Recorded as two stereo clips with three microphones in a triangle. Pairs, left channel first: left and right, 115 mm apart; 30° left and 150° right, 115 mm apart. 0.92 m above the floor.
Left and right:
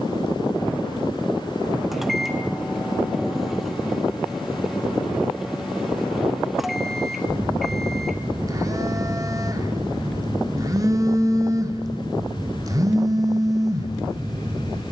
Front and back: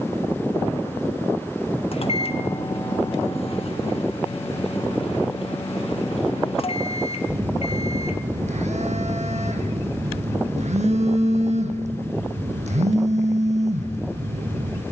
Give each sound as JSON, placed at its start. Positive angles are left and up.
{"t": 1.9, "sound": "a microwave", "azimuth_deg": 0, "distance_m": 1.2}
{"t": 7.3, "sound": "a phone buzzing", "azimuth_deg": -150, "distance_m": 1.0}